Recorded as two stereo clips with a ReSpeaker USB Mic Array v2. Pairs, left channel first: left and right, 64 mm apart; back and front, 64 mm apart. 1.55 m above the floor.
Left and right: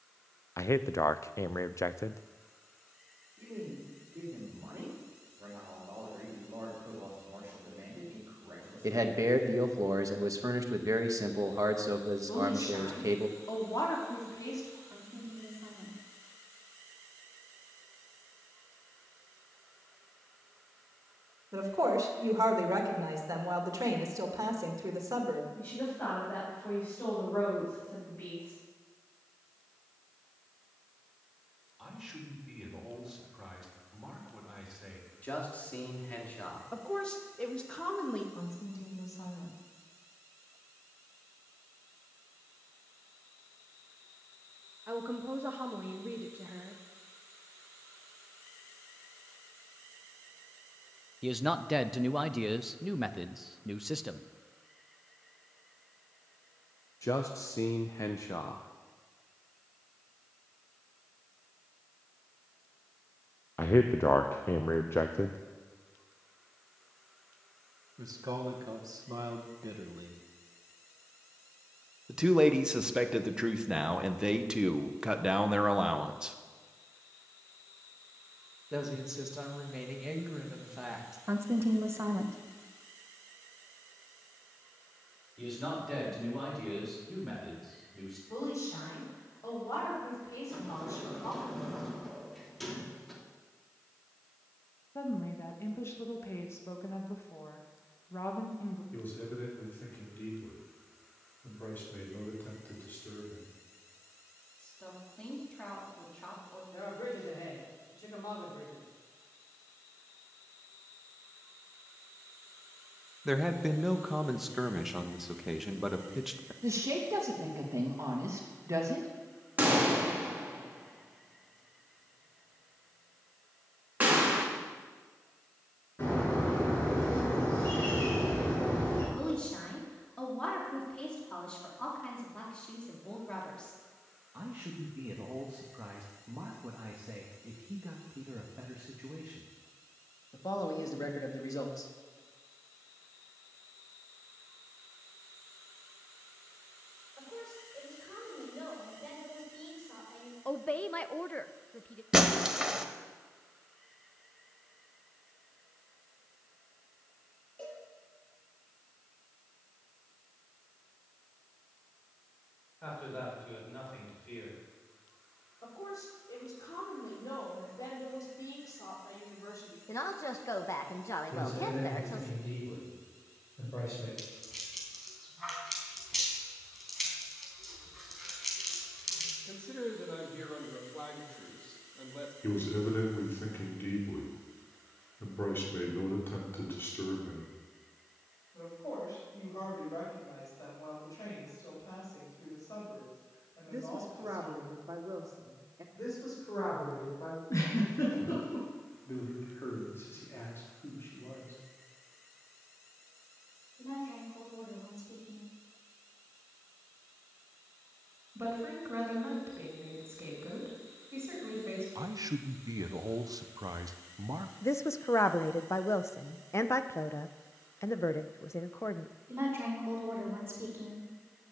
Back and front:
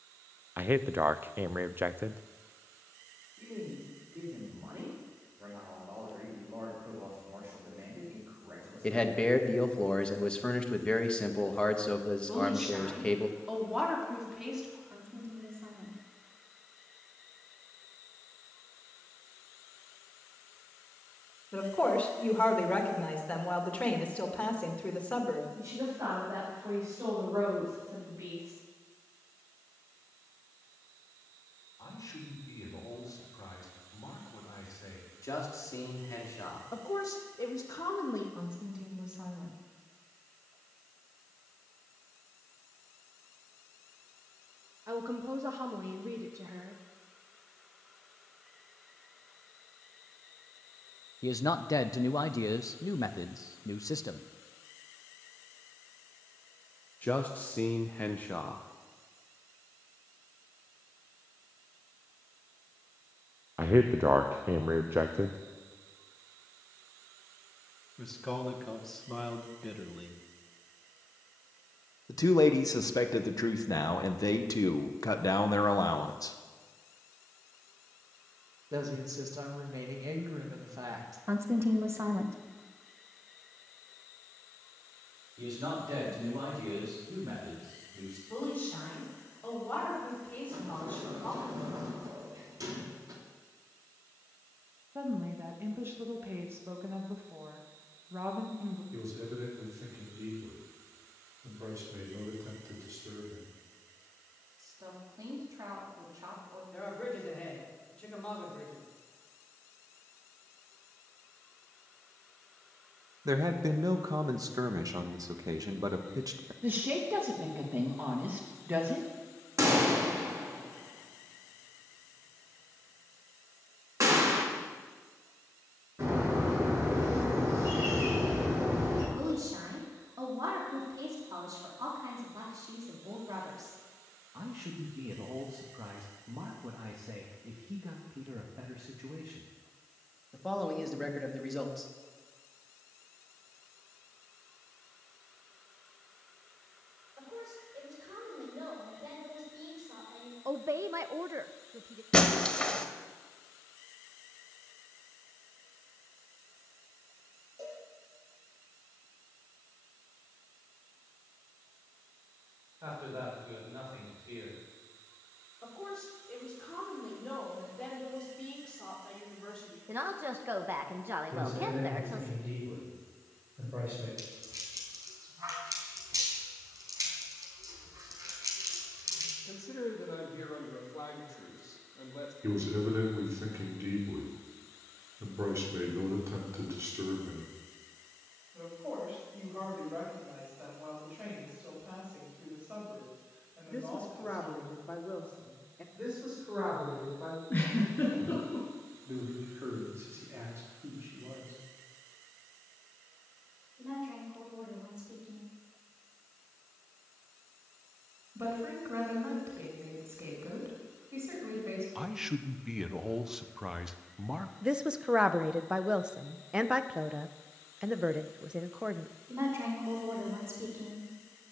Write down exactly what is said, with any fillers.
I hate the dark, Amory objected. You mean give him money? Bring out all knowledge, or even large provost marshal demanded It had incredulously. bare deal floors and was furnished with very simple, hard sofas, Fully armchairs, shiny? table. A waterproof paste from hinting inside. But of course, you hardly recognize them while the train is still passing through the suburb. You should have thought of that before you stole the rose, said the beast. I shouldn't be at all surprised. Mark what I say. Just seen Henshaw. Of course, it was commonly. Constantine was silent. I will compose a homily and read it to her. He is not dead to new ideas, new methods, new system. Just seen Henshaw. I hate the dark, Amory objected. Raskolnikov smiled bitterly. The two ladies suspected the truth now, and they, too, cut down their allowance. Does he insist on remaining ignorant of the facts? Constantine was silent. He is not dead to new ideas, new methods, new... Fully shine? A waterproof paste polish from Baltimore. Suddenly that impish little page spoken of before, Robin Inglewood... He was evidently thinking deeply, and Bryce made no attempt to disturb him. Stuff cleaned trout with chopped or... There are bridges ahead. The Chickamauga bridges. There had been no common skirmish on this occasion, but a pitched... The shape doesn't make a thing honest, does it? Fully shine? A waterproof paste polish for all kinds of black shoes and old rubbers. I shouldn't be at all surprised. Mark what I say, if he got Peter a better situation. The following is the record of the results. Of course, it was commonly known that no one's being sought by any... Obey my order, repeated... After that, you had nothing to fear. Of course, it was commonly known that no one's being sought by university. Then I'll just go back and jolly well get there till... thinking deeply, and Bryce made... Consider that I'm here under a flag of truce, and let... He was evidently thinking deeply, and Bryce made no attempt to disturb him. But of course, you hardly recognize them while the train is still passing through the suburb. And this was corroborated by Wilson. This was corroborated by... Mildred heard this as he asked who she was. Do not drink cold water while speaking. But Frank rather liked being made the scapegoat. He certainly faced... I shouldn't be at all surprised. Mark... This was corroborated by Wilson and by Clodagh, and the verdict was in accordance. Do not drink cold water while speaking.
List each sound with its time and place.
0.6 s a man speaking: 55° left, 0.5 m
3.4 s a man speaking: 50° right, 4 m
8.8 s a man speaking: 105° right, 1.4 m
12.3 s a woman speaking: 85° left, 3.5 m
14.9 s a woman speaking: 45° right, 4 m
21.5 s a woman speaking: 110° right, 2.5 m
25.6 s a woman speaking: 40° left, 7.5 m
31.8 s a man speaking: straight behind, 4 m
35.2 s a man speaking: 155° left, 3 m
36.7 s a woman speaking: 165° left, 2 m
38.4 s a woman speaking: 75° left, 3 m
44.9 s a woman speaking: 30° right, 1.3 m
51.2 s a man speaking: 175° right, 0.6 m
57.0 s a man speaking: 120° left, 0.7 m
63.6 s a man speaking: 45° left, 0.7 m
68.0 s a man speaking: 95° right, 1.7 m
72.1 s a man speaking: 165° right, 1.1 m
78.7 s a woman speaking: 10° right, 2.5 m
81.3 s a woman speaking: 45° right, 1.6 m
85.4 s a man speaking: 5° left, 6 m
88.3 s a woman speaking: 120° left, 7.5 m
90.5 s a sliding door: 5° left, 3 m
95.0 s a woman speaking: 50° left, 2 m
98.9 s a man speaking: 30° left, 5 m
104.6 s a woman speaking: 15° left, 4 m
106.7 s a man speaking: 105° left, 5 m
113.2 s a man speaking: 5° right, 1.3 m
116.6 s a woman speaking: 55° right, 2.5 m
119.6 s a pop: 30° right, 3.5 m
126.0 s a bird: 40° left, 8 m
129.1 s a woman speaking: 20° left, 3.5 m
134.3 s a man speaking: 30° right, 1.7 m
140.3 s a man speaking: 90° left, 2 m
147.2 s a woman speaking: 10° left, 6.5 m
150.4 s a woman speaking: 25° left, 0.7 m
152.1 s breaking glass: 140° right, 1.4 m
157.6 s a cowbell: 25° left, 6.5 m
162.8 s a man speaking: 20° left, 6.5 m
165.6 s a woman speaking: 105° left, 6 m
169.9 s a woman speaking: 55° left, 1.5 m
171.3 s a man speaking: 55° left, 5.5 m
174.2 s a rattle: 5° left, 3.5 m
179.4 s a man speaking: 165° left, 3 m
182.4 s a man speaking: 40° left, 3.5 m
188.5 s a woman speaking: 70° left, 7.5 m
193.7 s a woman speaking: 115° right, 2 m
195.9 s a woman speaking: 75° left, 5.5 m
197.5 s a giggle: 120° left, 5 m
199.1 s a man speaking: 45° left, 4.5 m
203.8 s a woman speaking: 75° left, 6.5 m
208.3 s a woman speaking: 40° right, 6 m
211.9 s a man speaking: 80° right, 0.9 m
214.6 s a woman speaking: 75° left, 0.6 m
219.3 s a woman speaking: 40° right, 5 m